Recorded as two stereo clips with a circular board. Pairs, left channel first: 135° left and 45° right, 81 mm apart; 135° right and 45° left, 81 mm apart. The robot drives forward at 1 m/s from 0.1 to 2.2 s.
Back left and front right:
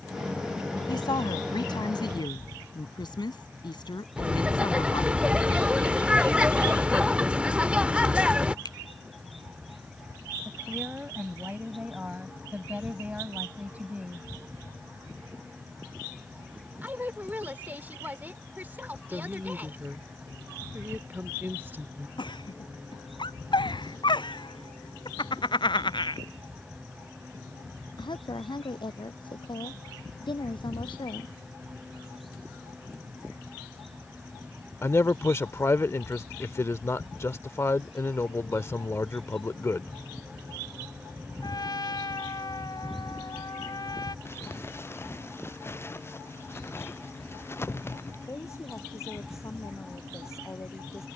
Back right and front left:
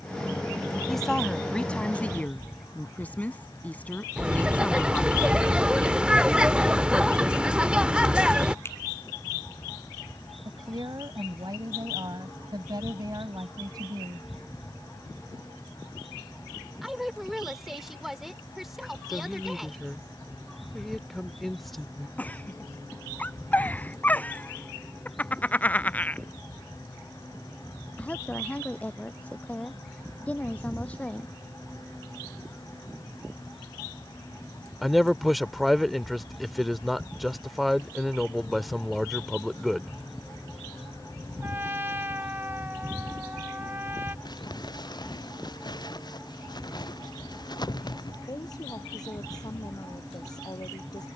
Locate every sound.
0.9 s a woman speaking: 135° left; by 5.2 s 155° left
4.2 s laughter: 5° right
8.7 s a finger snap: 165° left
10.4 s a woman speaking: 25° left
16.8 s a woman speaking: 35° right
19.1 s a woman speaking: 50° right
22.2 s a giggle: 155° left
28.0 s a woman speaking: 155° left
34.8 s a man speaking: 135° left
41.4 s a trumpet: 105° left
44.2 s crumpling: 165° right
48.3 s a woman speaking: 170° right